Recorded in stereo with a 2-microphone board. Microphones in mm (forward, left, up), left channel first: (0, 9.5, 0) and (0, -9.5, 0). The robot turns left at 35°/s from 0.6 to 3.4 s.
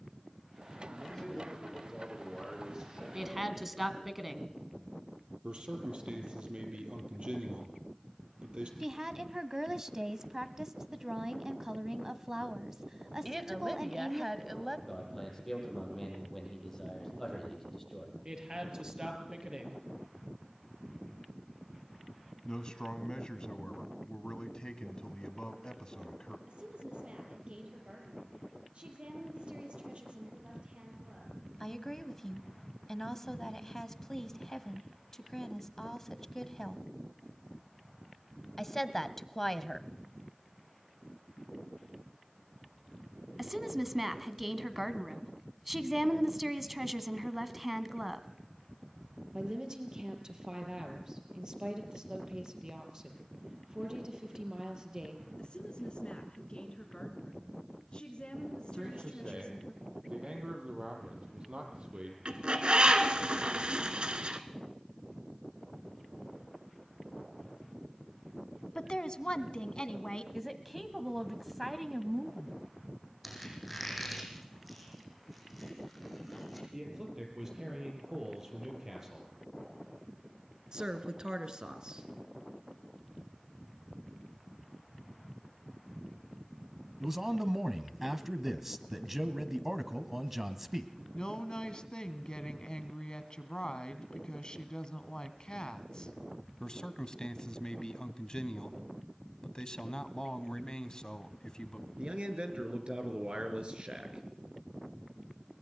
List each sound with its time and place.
0.9 s a man speaking: 25° left, 10 m; by 3.3 s 60° right, 10 m
3.1 s a woman speaking: 15° right (ahead or behind), 2.5 m; by 4.5 s 10° right (ahead or behind), 2.5 m
5.4 s a man speaking: 70° right (ahead or behind), 5 m
8.8 s a woman speaking: 30° right (ahead or behind), 1.3 m
13.2 s a woman speaking: 10° right (ahead or behind), 1.4 m
14.9 s a man speaking: 15° left (ahead or behind), 9 m
18.2 s a woman speaking: 50° right (ahead or behind), 5.5 m
22.4 s a man speaking: 45° left (ahead or behind), 1.6 m
26.5 s a woman speaking: 75° right (ahead or behind), 7 m
31.6 s a woman speaking: 20° left (ahead or behind), 1.5 m
38.6 s a woman speaking: 15° left (ahead or behind), 1.2 m
43.4 s a woman speaking: 10° right (ahead or behind), 1.6 m
49.3 s a woman speaking: 45° right (ahead or behind), 5.5 m
55.4 s a woman speaking: 60° left (ahead or behind), 3 m
58.7 s a man speaking: 70° right (ahead or behind), 5.5 m
62.2 s a bird: 65° right (ahead or behind), 1.8 m
68.8 s a woman speaking: 50° left (ahead or behind), 1.5 m
70.3 s a woman speaking: 5° right (ahead or behind), 1.2 m
73.2 s a squeak: centre (ahead or behind), 5 m
76.7 s a man speaking: 25° right (ahead or behind), 4.5 m
80.7 s a woman speaking: 45° right (ahead or behind), 2.5 m
87.0 s a man speaking: 15° right (ahead or behind), 1.4 m
91.1 s a woman speaking: 45° left (ahead or behind), 1.9 m
96.6 s a man speaking: 45° left (ahead or behind), 1.4 m
102.0 s a man speaking: 65° right (ahead or behind), 4 m